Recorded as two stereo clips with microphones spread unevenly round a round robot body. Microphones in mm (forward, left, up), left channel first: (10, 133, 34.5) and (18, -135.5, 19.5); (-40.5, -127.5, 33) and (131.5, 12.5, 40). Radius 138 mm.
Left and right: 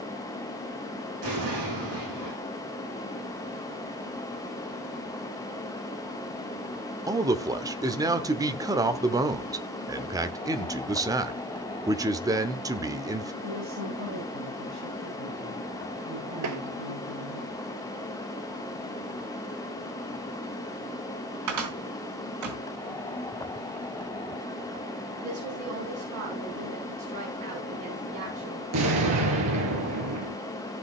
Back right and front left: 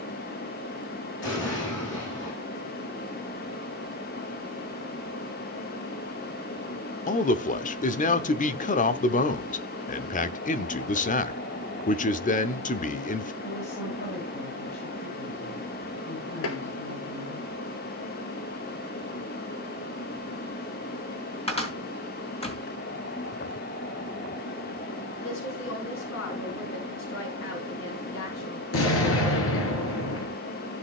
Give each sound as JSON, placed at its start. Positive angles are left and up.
{"t": 1.2, "sound": "an explosion", "azimuth_deg": -110, "distance_m": 9.5}
{"t": 7.1, "sound": "a man speaking", "azimuth_deg": -150, "distance_m": 0.9}
{"t": 13.4, "sound": "a woman speaking", "azimuth_deg": -115, "distance_m": 9.5}
{"t": 16.4, "sound": "tapping", "azimuth_deg": -120, "distance_m": 1.5}
{"t": 21.5, "sound": "a cupboard door", "azimuth_deg": -80, "distance_m": 3.5}
{"t": 25.2, "sound": "a woman speaking", "azimuth_deg": -120, "distance_m": 4.5}
{"t": 28.7, "sound": "an explosion", "azimuth_deg": -120, "distance_m": 4.0}